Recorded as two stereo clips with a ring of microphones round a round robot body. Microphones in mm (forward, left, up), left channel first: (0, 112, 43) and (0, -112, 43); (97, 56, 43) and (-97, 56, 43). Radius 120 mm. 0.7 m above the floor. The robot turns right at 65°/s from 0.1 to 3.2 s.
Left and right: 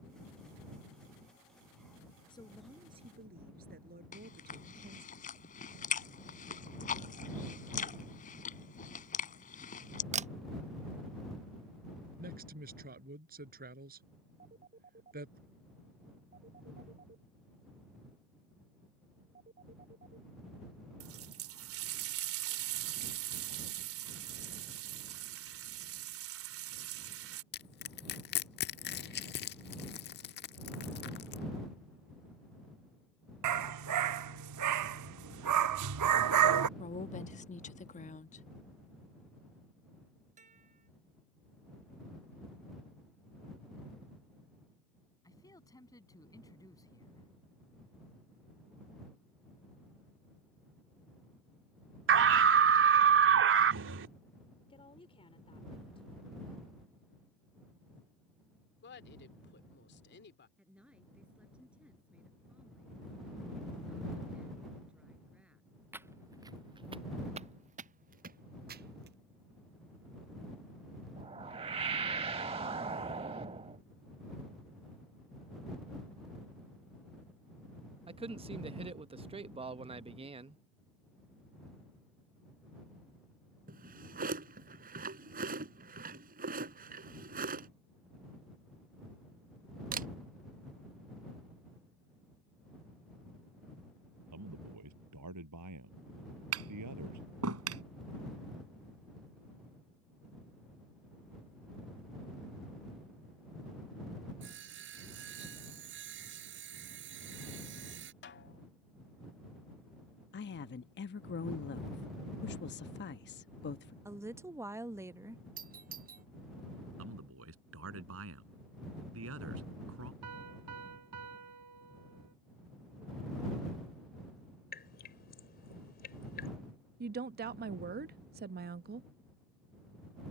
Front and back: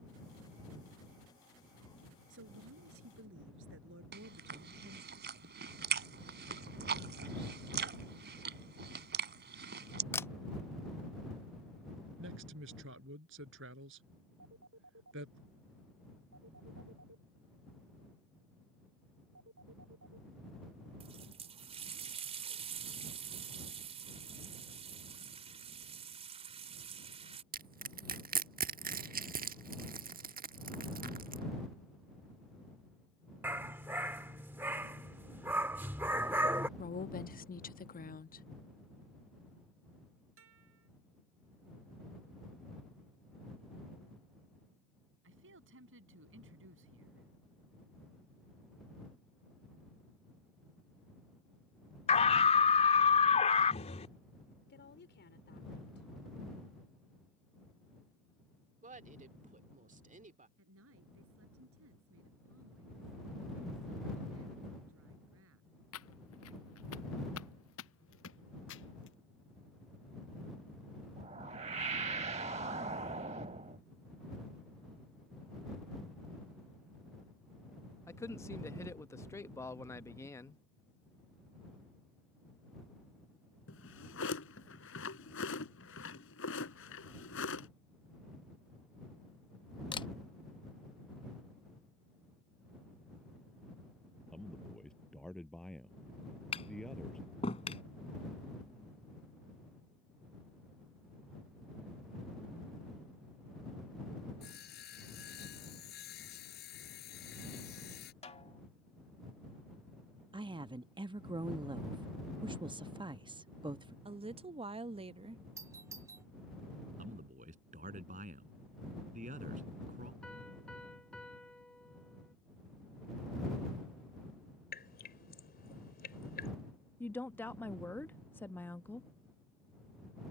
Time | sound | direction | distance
2.3 | a woman speaking | 160° left | ?
4.1 | chewing | 145° left | ?
10.1 | a camera shutter | 65° right | ?
12.2 | a man speaking | 140° right | ?
14.4 | a phone ringing | 145° right | ?
21.0 | a running tap | 115° right | ?
27.5 | crushing | 135° left | ?
33.4 | a dog barking | 100° right | ?
36.8 | a woman speaking | 35° left | ?
40.4 | a guitar | 150° right | ?
45.2 | a man speaking | 165° left | ?
52.1 | a scream | 60° right | ?
54.7 | a woman speaking | 25° left | ?
58.8 | a woman speaking | 130° left | ?
60.6 | a woman speaking | 175° right | ?
65.9 | footsteps | 10° right | ?
71.2 | a whoosh | 140° right | ?
78.1 | a man speaking | 60° right | ?
83.7 | a drawer | 35° right | ?
89.9 | a camera shutter | 55° right | ?
94.3 | a man speaking | 85° right | ?
96.5 | tapping | 65° right | ?
104.4 | sawing | 50° right | ?
108.2 | a snare drum | 55° left | ?
110.3 | a woman speaking | 115° left | ?
114.0 | a woman speaking | 155° right | ?
115.6 | a doorbell | 110° right | ?
117.0 | a man speaking | 120° right | ?
120.2 | a piano | 85° right | ?
124.7 | dripping | 40° left | ?
127.0 | a woman speaking | 75° right | ?